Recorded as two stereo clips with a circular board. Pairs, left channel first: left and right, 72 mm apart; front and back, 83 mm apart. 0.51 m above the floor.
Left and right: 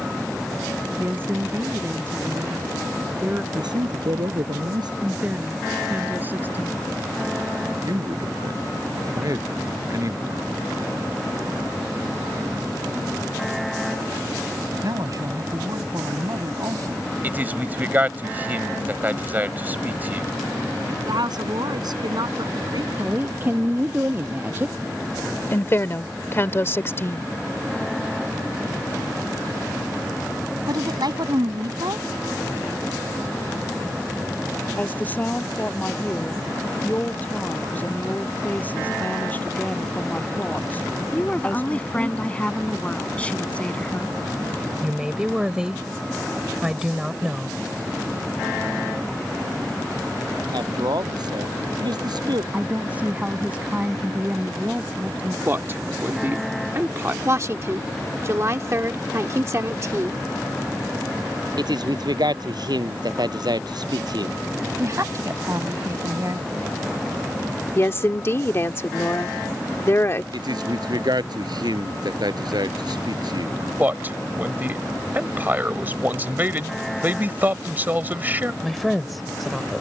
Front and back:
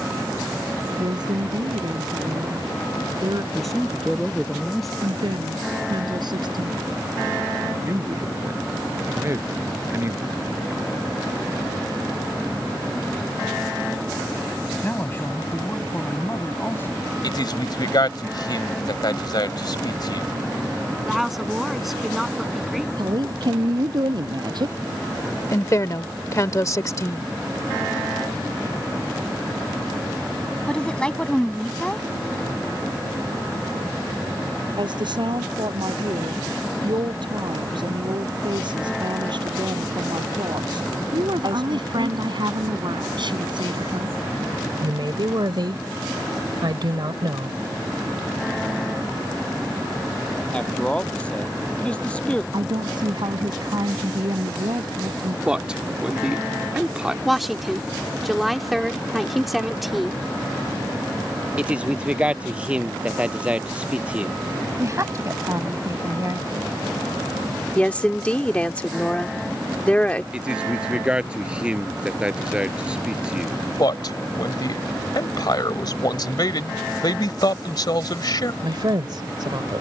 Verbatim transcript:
Lo encendido, espero que sí, pero además funciona. Windows sixteen. Hey, any... Now I shall have to work for my mother also. It is with regard to him that I desire to speak to you. The House of Lords did not look free. Kelly, can you do an analysis? Inferno, Canto sixteen. What is it like when we read this? As the sound caught my ears, the old times and the old faces vanished again from my thoughts. You are the As only friend I have in the world, she would say to him. You may be worthy. I do not know. After all, his dispute, I don't see how his time can be any less. What would the Empire? Washington, July third, nineteen seventeen. It is with regard to him that I desire to speak to you. We have to get family here from here. Yes, indeed, answered Nora. There are... It is with regard to him that I desire to speak to you. But when the Empire was once invaded, they bethought themselves of share. My friends, said Athos,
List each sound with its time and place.
1.0 s a woman speaking: 150° right
3.5 s a man speaking: 90° right
5.0 s a woman speaking: 155° right
7.8 s a man speaking: 125° right
14.8 s a man speaking: 65° right
17.2 s a man speaking: 25° right
21.1 s a woman speaking: 95° right
23.0 s a man speaking: 150° right
25.5 s a woman speaking: 40° left
30.7 s a woman speaking: 80° right
34.8 s a woman speaking: 155° left
41.1 s a woman speaking: 160° left
44.8 s a woman speaking: 170° right
50.5 s a man speaking: 75° right
52.5 s a woman speaking: 160° right
55.5 s a man speaking: 115° right
57.2 s a woman speaking: 95° right
61.6 s a man speaking: 105° right
64.8 s a woman speaking: 130° right
67.8 s a woman speaking: 65° left
70.3 s a man speaking: 105° right
73.8 s a man speaking: 30° right
78.6 s a woman speaking: straight behind